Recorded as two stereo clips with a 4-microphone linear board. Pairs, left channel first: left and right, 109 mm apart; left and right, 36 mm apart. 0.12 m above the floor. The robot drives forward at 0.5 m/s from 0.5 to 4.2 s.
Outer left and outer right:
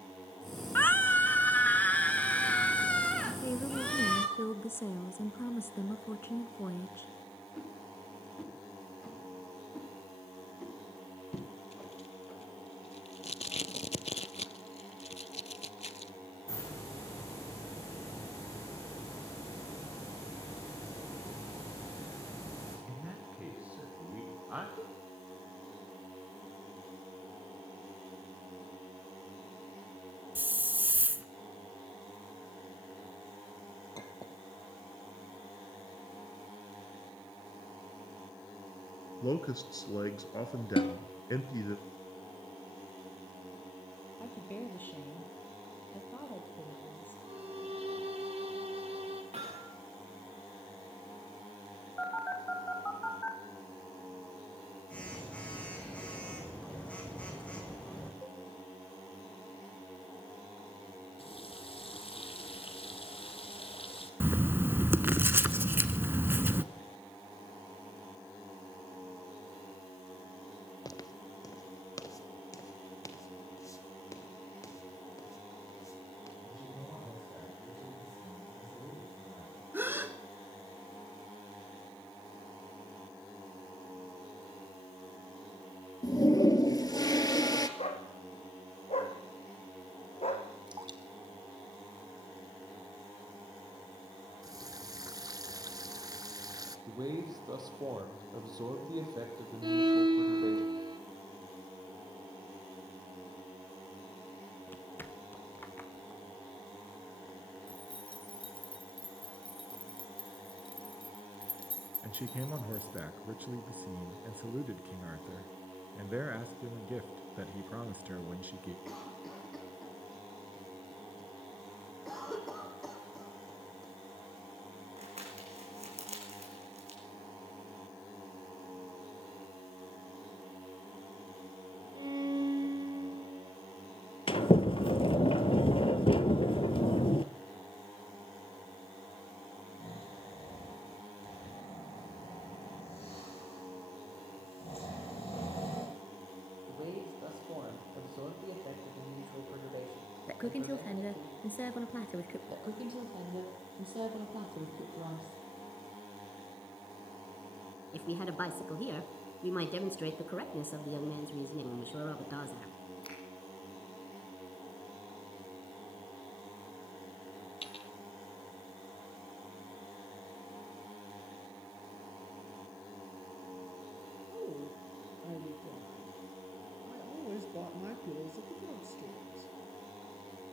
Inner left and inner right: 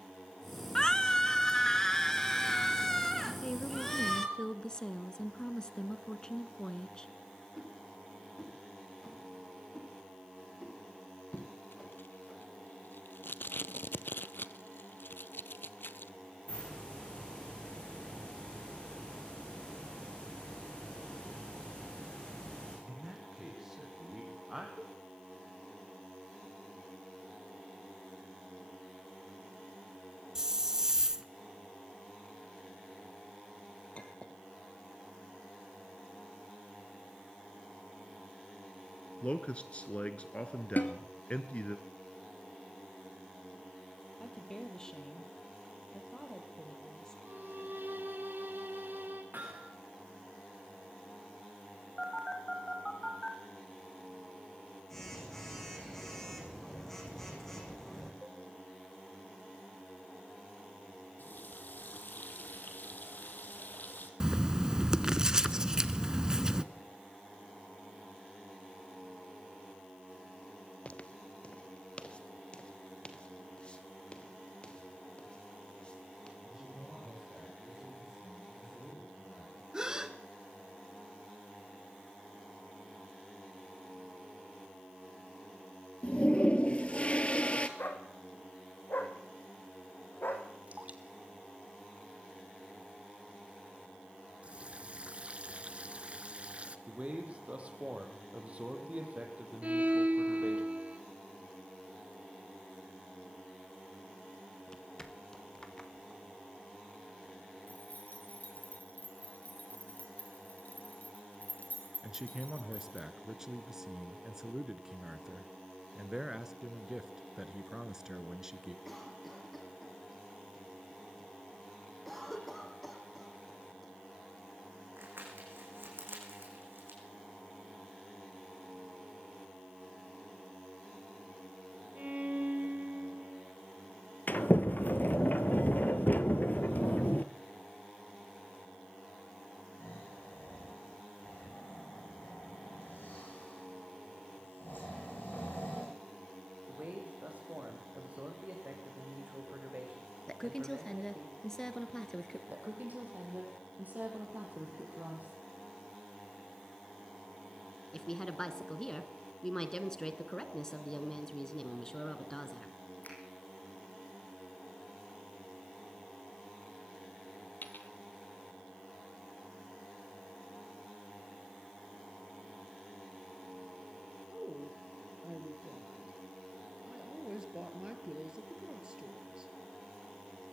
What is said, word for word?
Favorable winds filled the sails and promised them a fortunate voyage. Locust's legs often down, empty the... I could bear the shame. I thought I'd put it The waves thus formed absorb the effect of the neutral perturbation. And she came on horseback, richly beseen, and saluted King Arthur, and there asked him a gift that he promised her when she gave. Let cook until tender and serve on a platter with cooked Let cook until tender and serve on a platter with cooked rice. If we had a bicycle here, we might demonstrate the correctness of the young man's reasoning, Monsieur Robert Darzac. Oh, I replied. I always bought my pills at the drugstore.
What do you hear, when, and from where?
0.8 s a scream: 20° left (ahead or behind), 1.1 m; by 4.3 s 10° left (ahead or behind), 2 m
3.3 s a woman speaking: 20° left (ahead or behind), 1.1 m
7.5 s a whoosh: 5° left (ahead or behind), 6 m
11.3 s tape being pulled: 80° left, 0.6 m
16.5 s a hiss: 30° left (ahead or behind), 7.5 m
22.9 s a man speaking: 15° right (ahead or behind), 5.5 m
24.8 s a cowbell: 30° left (ahead or behind), 1.3 m
30.4 s a hiss: 15° right (ahead or behind), 0.7 m
34.0 s a clink: 35° left (ahead or behind), 2 m
39.2 s a man speaking: 35° left (ahead or behind), 1.3 m
40.8 s a snare drum: 55° left (ahead or behind), 2 m
44.2 s a woman speaking: 15° left (ahead or behind), 3.5 m
47.2 s a violin: 70° right (ahead or behind), 3 m
49.3 s hammering: 80° right, 8.5 m
52.0 s a phone buzzing: 10° left (ahead or behind), 5 m
58.2 s a cowbell: 15° left (ahead or behind), 3 m
61.2 s a running tap: 60° left (ahead or behind), 3 m
64.2 s writing: 20° right (ahead or behind), 1.0 m
70.8 s footsteps: 35° left (ahead or behind), 1.0 m; by 76.3 s 30° left (ahead or behind), 5.5 m
76.4 s a man speaking: centre (ahead or behind), 9.5 m
79.7 s a gasp: 20° right (ahead or behind), 1.7 m
86.0 s a toilet flushing: 35° left (ahead or behind), 1.5 m
87.8 s a dog barking: 70° left (ahead or behind), 3 m
90.7 s dripping: 45° right (ahead or behind), 1.9 m
94.4 s a running tap: 35° right (ahead or behind), 1.0 m
96.9 s a man speaking: 35° right (ahead or behind), 4.5 m
99.6 s a violin: 45° right (ahead or behind), 2 m
104.7 s footsteps: 20° left (ahead or behind), 2.5 m
107.7 s keys jangling: 50° left (ahead or behind), 3 m
112.0 s a man speaking: 15° right (ahead or behind), 1.4 m
118.8 s a cough: centre (ahead or behind), 5.5 m
125.0 s crumpling: 80° right, 5.5 m
131.9 s a violin: 40° right (ahead or behind), 0.6 m
134.3 s a sliding door: 55° left (ahead or behind), 0.9 m
139.8 s snoring: 65° left (ahead or behind), 7 m
146.7 s a man speaking: 45° right (ahead or behind), 6 m
150.3 s a woman speaking: 15° left (ahead or behind), 1.9 m
152.5 s a woman speaking: 55° right (ahead or behind), 5 m
157.9 s a woman speaking: 20° left (ahead or behind), 1.8 m
163.0 s a finger snap: 55° left (ahead or behind), 4.5 m
167.6 s a dropped coin: 65° left (ahead or behind), 1.8 m
174.3 s a woman speaking: 25° right (ahead or behind), 2.5 m